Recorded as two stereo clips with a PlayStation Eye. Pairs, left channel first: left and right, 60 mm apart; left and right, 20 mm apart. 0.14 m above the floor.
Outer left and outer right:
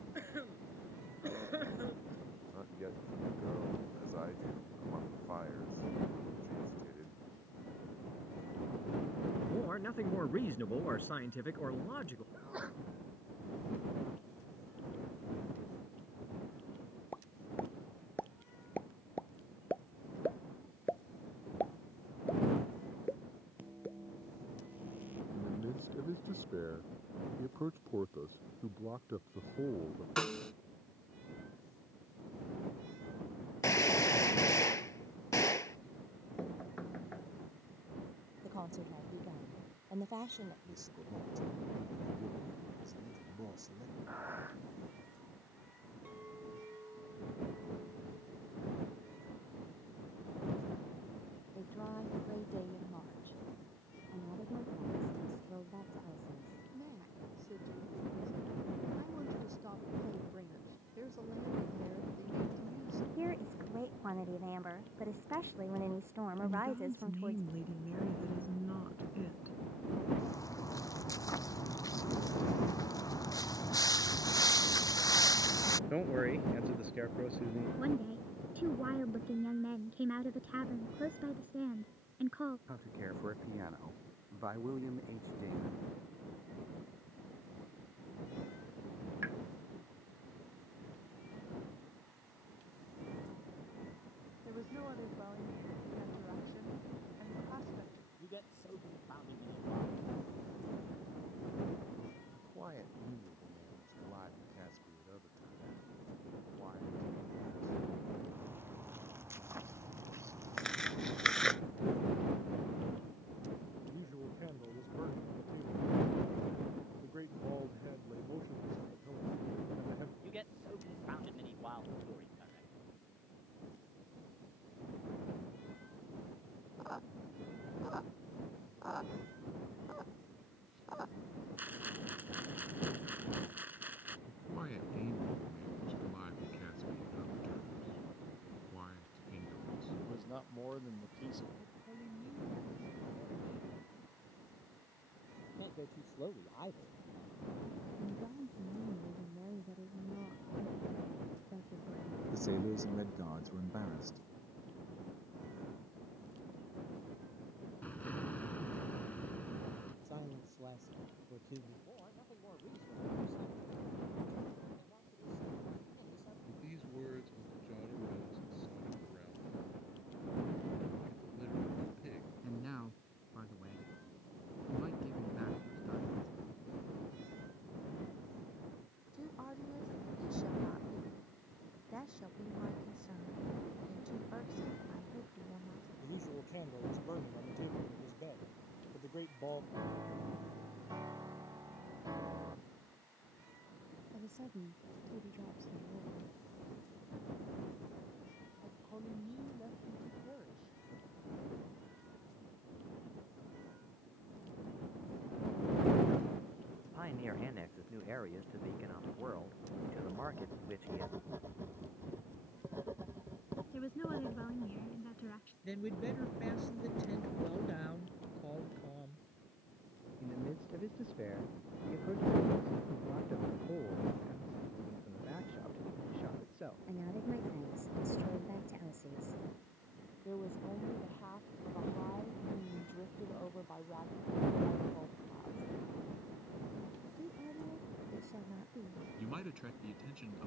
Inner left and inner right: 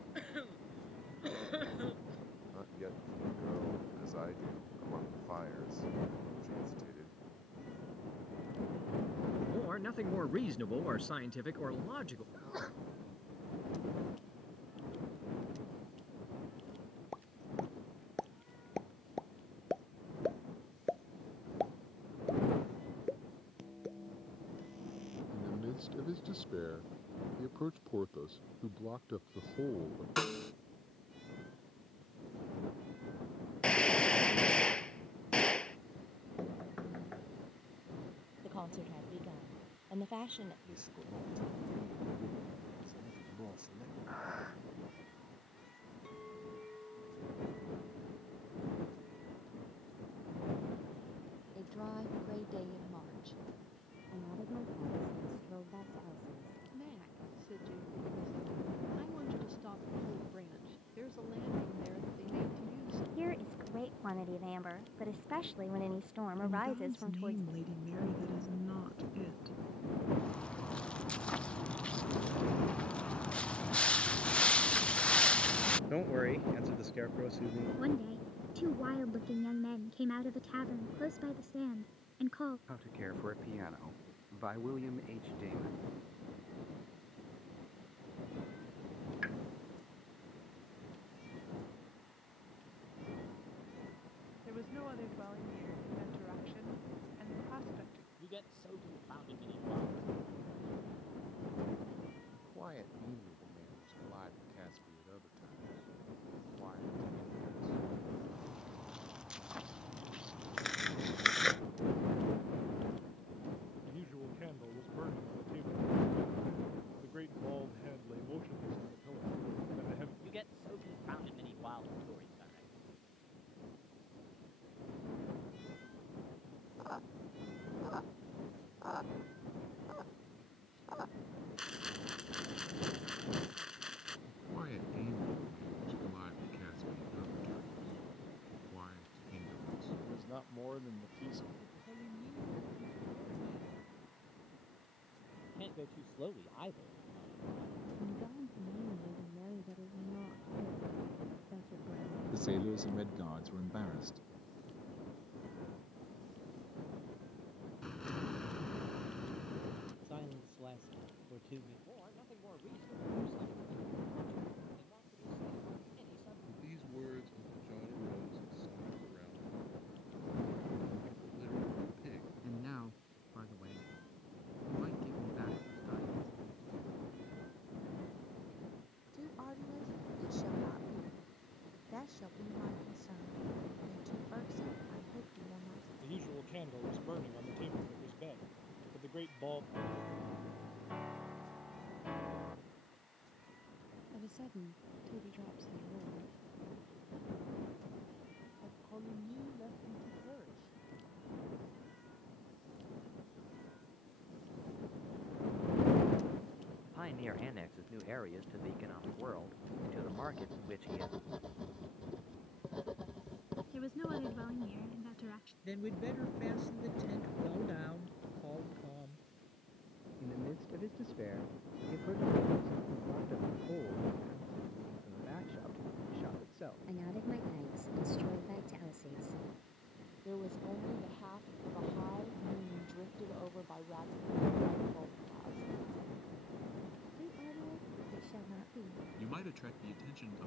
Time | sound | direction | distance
0.1 | a cough | 45° right (ahead or behind) | ?
2.5 | a man speaking | 35° right (ahead or behind) | ?
9.5 | a man speaking | 35° left (ahead or behind) | ?
12.3 | a sneeze | 20° right (ahead or behind) | ?
17.1 | a pop | 30° left (ahead or behind) | ?
23.6 | a microwave | 30° right (ahead or behind) | ?
25.3 | a man speaking | 45° right (ahead or behind) | ?
30.2 | a snare drum | 15° left (ahead or behind) | ?
33.6 | a gunshot | 60° left (ahead or behind) | ?
36.4 | knocking | 15° left (ahead or behind) | ?
38.4 | a woman speaking | 70° right (ahead or behind) | ?
40.6 | a man speaking | 80° right | ?
44.1 | breathing | 35° right (ahead or behind) | ?
46.0 | a clink | 30° right (ahead or behind) | ?
51.5 | a woman speaking | 35° left (ahead or behind) | ?
54.1 | a woman speaking | 50° right (ahead or behind) | ?
56.7 | a woman speaking | 60° right (ahead or behind) | ?
63.2 | a woman speaking | 45° right (ahead or behind) | ?
66.4 | a woman speaking | 35° right (ahead or behind) | ?
70.2 | footsteps | 65° left (ahead or behind) | ?
75.9 | a man speaking | 20° right (ahead or behind) | ?
77.8 | a woman speaking | 25° right (ahead or behind) | ?
82.7 | a man speaking | 65° right (ahead or behind) | ?
89.2 | a pop | 45° right (ahead or behind) | ?
94.5 | a woman speaking | 70° right (ahead or behind) | ?
98.2 | a man speaking | 45° left (ahead or behind) | ?
102.3 | a man speaking | 55° right (ahead or behind) | ?
108.3 | footsteps | 35° right (ahead or behind) | ?
110.6 | tearing paper | 10° left (ahead or behind) | ?
113.8 | a man speaking | 75° right (ahead or behind) | ?
120.2 | a man speaking | 20° right (ahead or behind) | ?
126.8 | a squeak | 5° right (ahead or behind) | ?
131.6 | a rattle | 35° right (ahead or behind) | ?
134.3 | a man speaking | 15° left (ahead or behind) | ?
140.0 | a man speaking | centre (ahead or behind) | ?
141.6 | a woman speaking | 35° right (ahead or behind) | ?
145.5 | a man speaking | 70° left (ahead or behind) | ?
148.0 | a woman speaking | 50° right (ahead or behind) | ?
152.3 | a man speaking | 55° right (ahead or behind) | ?
157.8 | an explosion | 30° left (ahead or behind) | ?
160.1 | a man speaking | 70° right (ahead or behind) | ?
161.9 | a man speaking | 70° left (ahead or behind) | ?
166.5 | a man speaking | 10° right (ahead or behind) | ?
172.4 | a man speaking | 5° right (ahead or behind) | ?
179.1 | a woman speaking | 15° right (ahead or behind) | ?
186.0 | a man speaking | 65° left (ahead or behind) | ?
189.7 | a piano | 80° right | ?
194.1 | a woman speaking | 50° right (ahead or behind) | ?
198.6 | a woman speaking | 10° right (ahead or behind) | ?
206.8 | a man speaking | 40° right (ahead or behind) | ?
210.1 | writing | 40° right (ahead or behind) | ?
213.7 | a woman speaking | 30° left (ahead or behind) | ?
215.6 | a man speaking | centre (ahead or behind) | ?
220.2 | a man speaking | 20° right (ahead or behind) | ?
226.9 | a woman speaking | 45° right (ahead or behind) | ?
230.2 | a woman speaking | 35° left (ahead or behind) | ?
237.2 | a woman speaking | 55° right (ahead or behind) | ?
239.2 | a man speaking | 15° right (ahead or behind) | ?